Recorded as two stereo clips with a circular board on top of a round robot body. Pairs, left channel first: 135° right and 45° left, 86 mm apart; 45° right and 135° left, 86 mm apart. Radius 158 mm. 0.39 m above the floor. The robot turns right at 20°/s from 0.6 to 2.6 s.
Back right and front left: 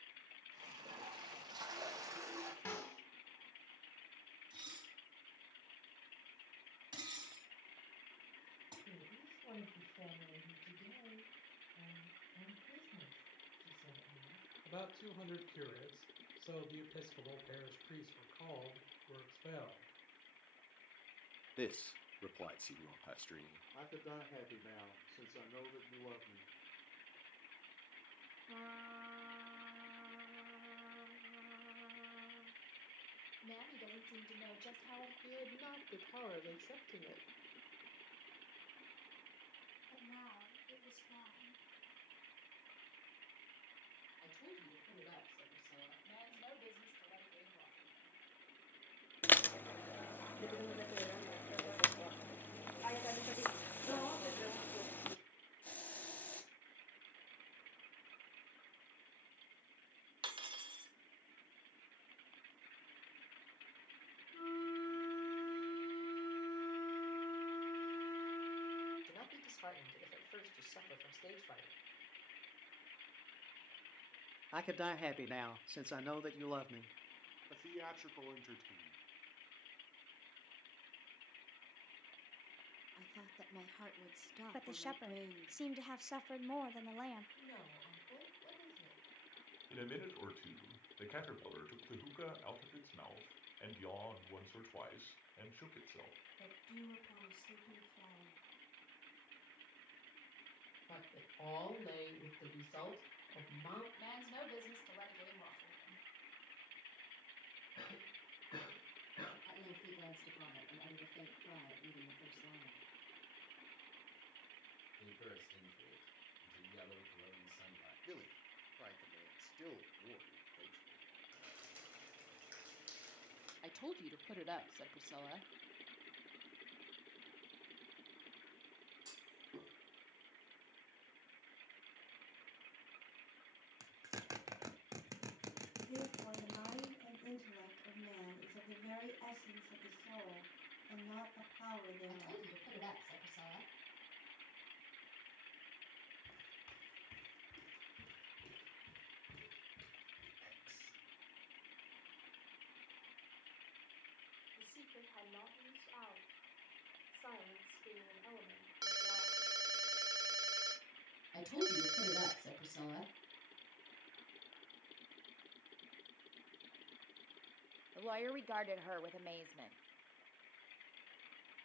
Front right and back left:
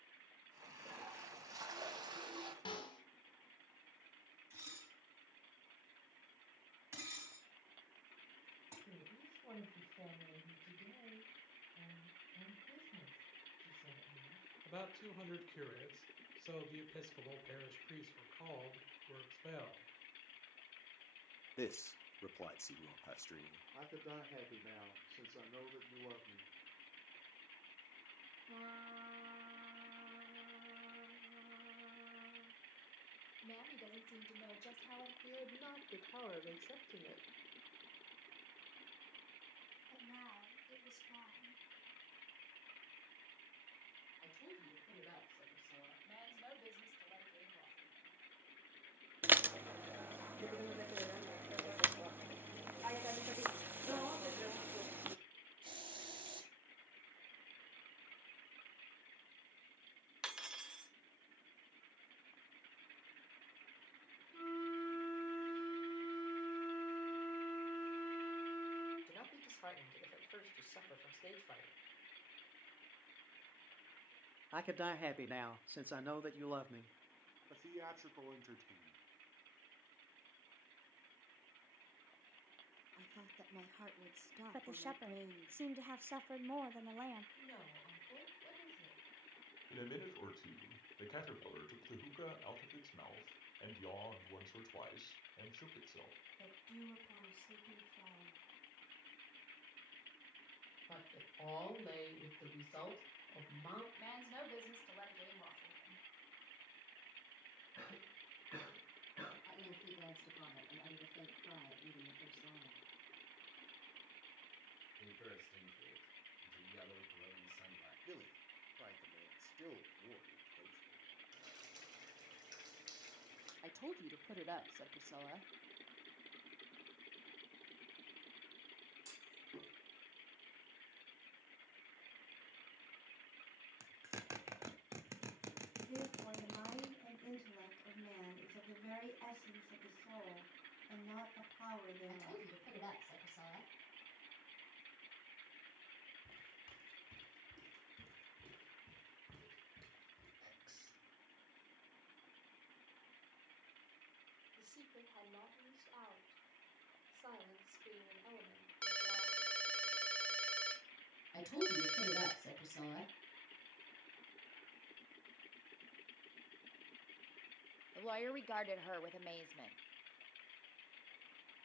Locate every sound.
0.7 s a toilet flushing: 70° left, 0.7 m; by 2.5 s 105° left, 0.7 m
2.6 s a snare drum: 75° right, 1.7 m
4.5 s dishes clattering: 75° left, 3 m
8.9 s a woman speaking: 120° right, 3 m
14.7 s a man speaking: 130° right, 3 m
21.6 s a man speaking: 70° right, 0.8 m
23.7 s a man speaking: 175° right, 1.7 m
28.5 s a trumpet: 120° left, 1.3 m
33.4 s a woman speaking: 105° right, 2 m
35.2 s a woman speaking: 100° right, 1.8 m
39.9 s a woman speaking: 135° right, 4.5 m
44.2 s a woman speaking: 115° right, 5.5 m
46.0 s a woman speaking: 135° right, 4.5 m
49.2 s dishes clattering: straight behind, 0.6 m
55.6 s a hiss: 155° left, 1.5 m
60.2 s cutlery clinking: 55° left, 1.1 m
64.3 s a flute: 130° right, 4.5 m
69.1 s a man speaking: 110° right, 2.5 m
74.5 s a man speaking: 100° left, 0.9 m
77.5 s a man speaking: 125° left, 1.3 m
83.0 s a woman speaking: 130° left, 1.0 m
84.5 s a woman speaking: 125° left, 0.8 m
87.3 s a woman speaking: 100° right, 3.5 m
89.7 s a man speaking: 70° right, 2 m
96.4 s a woman speaking: 120° right, 4.5 m
100.9 s a woman speaking: 115° right, 3 m
104.0 s a woman speaking: 115° right, 4 m
107.8 s a cough: 110° right, 6.5 m
109.5 s a woman speaking: 120° right, 5.5 m
115.0 s a man speaking: 120° right, 6.5 m
118.0 s a man speaking: 125° left, 1.6 m
121.3 s dripping: 115° left, 2.5 m
123.6 s a woman speaking: 115° left, 0.8 m
129.1 s a clunk: 85° left, 2.5 m
133.8 s a zipper: 85° left, 1.0 m
135.9 s a woman speaking: 120° right, 5.5 m
142.1 s a woman speaking: 105° right, 5.5 m
146.2 s footsteps: 140° left, 1.8 m; by 150.3 s 125° right, 3 m
150.4 s whispering: 105° left, 2.5 m
154.6 s a woman speaking: 160° left, 2 m
158.8 s a ringtone: 25° left, 1.0 m
161.3 s a woman speaking: 95° right, 4 m
167.9 s a woman speaking: 10° left, 0.8 m